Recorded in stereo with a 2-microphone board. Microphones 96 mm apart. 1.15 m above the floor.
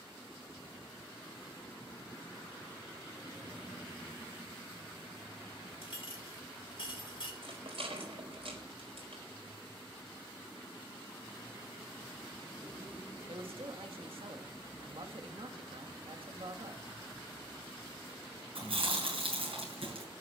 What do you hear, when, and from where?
5.8 s a clink: 60° left (ahead or behind), 1.9 m
7.4 s a rattle: 85° right, 4 m
13.3 s a man speaking: 70° right (ahead or behind), 2.0 m
18.6 s chewing: 75° right (ahead or behind), 5.5 m